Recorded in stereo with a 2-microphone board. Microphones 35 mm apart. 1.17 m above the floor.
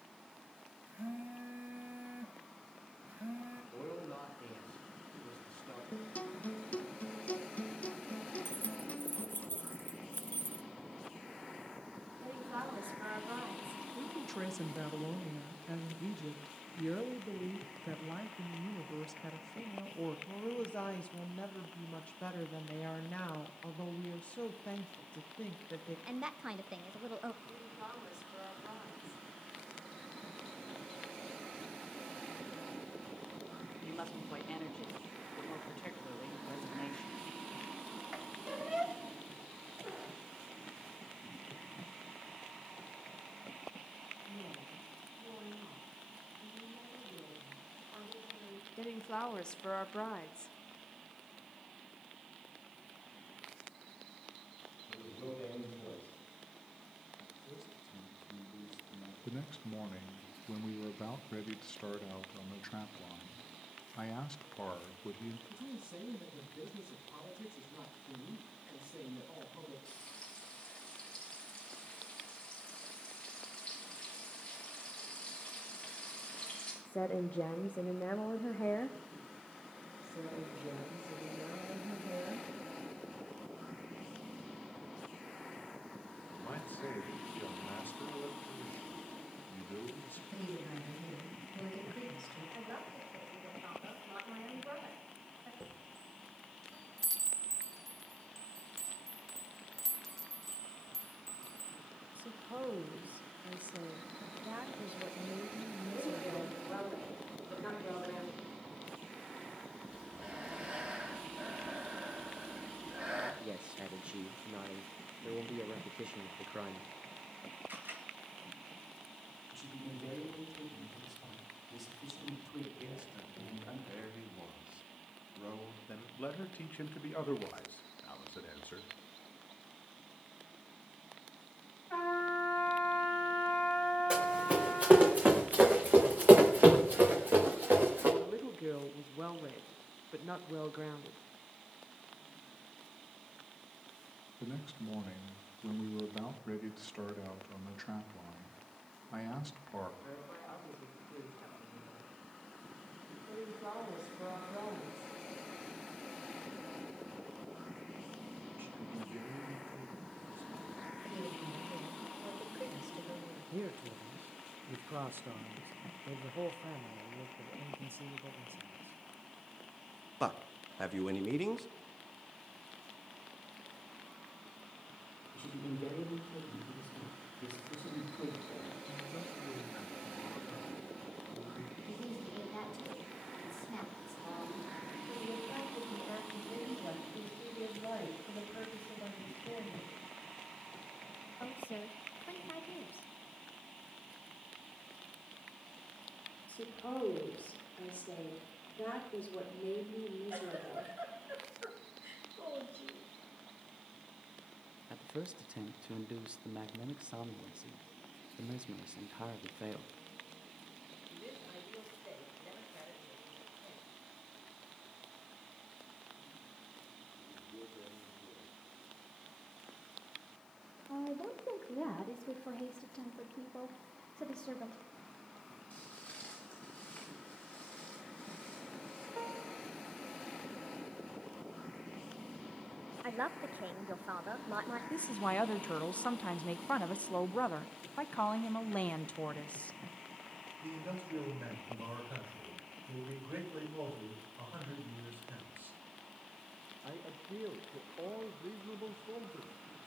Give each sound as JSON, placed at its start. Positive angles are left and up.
{"t": 0.9, "sound": "a phone buzzing", "side_deg": -80, "distance_m": 4.0}
{"t": 3.7, "sound": "a man speaking", "side_deg": 30, "distance_m": 3.5}
{"t": 5.9, "sound": "a guitar", "side_deg": 45, "distance_m": 0.5}
{"t": 8.4, "sound": "keys jangling", "side_deg": 90, "distance_m": 0.8}
{"t": 12.2, "sound": "a woman speaking", "side_deg": -70, "distance_m": 3.5}
{"t": 13.9, "sound": "a woman speaking", "side_deg": 10, "distance_m": 0.9}
{"t": 20.3, "sound": "a woman speaking", "side_deg": 40, "distance_m": 0.8}
{"t": 26.1, "sound": "a woman speaking", "side_deg": -20, "distance_m": 0.6}
{"t": 27.4, "sound": "a woman speaking", "side_deg": -30, "distance_m": 6.5}
{"t": 33.8, "sound": "a woman speaking", "side_deg": 25, "distance_m": 1.8}
{"t": 38.1, "sound": "a squeak", "side_deg": -20, "distance_m": 1.4}
{"t": 44.2, "sound": "a woman speaking", "side_deg": -60, "distance_m": 4.5}
{"t": 48.8, "sound": "a woman speaking", "side_deg": 25, "distance_m": 0.8}
{"t": 54.9, "sound": "a man speaking", "side_deg": 45, "distance_m": 9.5}
{"t": 57.2, "sound": "a man speaking", "side_deg": -5, "distance_m": 6.0}
{"t": 59.2, "sound": "a man speaking", "side_deg": 20, "distance_m": 0.8}
{"t": 65.5, "sound": "a man speaking", "side_deg": -35, "distance_m": 8.0}
{"t": 69.8, "sound": "frying", "side_deg": 25, "distance_m": 7.0}
{"t": 76.8, "sound": "a woman speaking", "side_deg": 55, "distance_m": 0.8}
{"t": 80.0, "sound": "a woman speaking", "side_deg": -20, "distance_m": 8.5}
{"t": 86.3, "sound": "a man speaking", "side_deg": 65, "distance_m": 1.6}
{"t": 90.3, "sound": "a woman speaking", "side_deg": 10, "distance_m": 9.0}
{"t": 92.5, "sound": "a man speaking", "side_deg": -60, "distance_m": 6.0}
{"t": 95.6, "sound": "a chime", "side_deg": 5, "distance_m": 2.5}
{"t": 102.2, "sound": "a woman speaking", "side_deg": -50, "distance_m": 1.1}
{"t": 105.8, "sound": "a woman speaking", "side_deg": 0, "distance_m": 10.0}
{"t": 109.9, "sound": "breathing", "side_deg": -30, "distance_m": 6.5}
{"t": 113.4, "sound": "a man speaking", "side_deg": -30, "distance_m": 0.5}
{"t": 117.7, "sound": "a camera shutter", "side_deg": -80, "distance_m": 6.5}
{"t": 119.5, "sound": "a man speaking", "side_deg": 0, "distance_m": 9.5}
{"t": 122.8, "sound": "a man speaking", "side_deg": -35, "distance_m": 2.0}
{"t": 125.9, "sound": "a man speaking", "side_deg": 50, "distance_m": 1.1}
{"t": 131.9, "sound": "a trumpet", "side_deg": 40, "distance_m": 6.5}
{"t": 134.1, "sound": "running footsteps", "side_deg": -30, "distance_m": 4.0}
{"t": 138.2, "sound": "a woman speaking", "side_deg": -25, "distance_m": 0.6}
{"t": 144.4, "sound": "a man speaking", "side_deg": 5, "distance_m": 1.6}
{"t": 150.0, "sound": "a man speaking", "side_deg": 60, "distance_m": 2.5}
{"t": 153.3, "sound": "a woman speaking", "side_deg": -20, "distance_m": 6.5}
{"t": 158.5, "sound": "a man speaking", "side_deg": -85, "distance_m": 6.5}
{"t": 161.0, "sound": "a woman speaking", "side_deg": -25, "distance_m": 6.5}
{"t": 163.5, "sound": "a man speaking", "side_deg": -85, "distance_m": 0.6}
{"t": 170.2, "sound": "a man speaking", "side_deg": 5, "distance_m": 0.7}
{"t": 175.3, "sound": "a man speaking", "side_deg": 45, "distance_m": 3.0}
{"t": 178.9, "sound": "a man speaking", "side_deg": 45, "distance_m": 1.3}
{"t": 181.8, "sound": "a woman speaking", "side_deg": 10, "distance_m": 7.0}
{"t": 185.1, "sound": "a woman speaking", "side_deg": 45, "distance_m": 8.5}
{"t": 191.4, "sound": "a woman speaking", "side_deg": 70, "distance_m": 1.3}
{"t": 196.5, "sound": "a woman speaking", "side_deg": 45, "distance_m": 4.5}
{"t": 200.3, "sound": "a giggle", "side_deg": -80, "distance_m": 7.5}
{"t": 204.9, "sound": "a man speaking", "side_deg": -30, "distance_m": 0.6}
{"t": 211.1, "sound": "a man speaking", "side_deg": -35, "distance_m": 6.0}
{"t": 217.2, "sound": "a man speaking", "side_deg": -75, "distance_m": 10.0}
{"t": 220.9, "sound": "a woman speaking", "side_deg": 20, "distance_m": 1.3}
{"t": 225.7, "sound": "footsteps", "side_deg": 35, "distance_m": 9.5}
{"t": 229.2, "sound": "a piano", "side_deg": -35, "distance_m": 0.7}
{"t": 233.0, "sound": "a man speaking", "side_deg": -50, "distance_m": 0.7}
{"t": 234.9, "sound": "a woman speaking", "side_deg": 40, "distance_m": 0.6}
{"t": 240.6, "sound": "a man speaking", "side_deg": -75, "distance_m": 4.0}
{"t": 246.8, "sound": "a man speaking", "side_deg": -65, "distance_m": 0.8}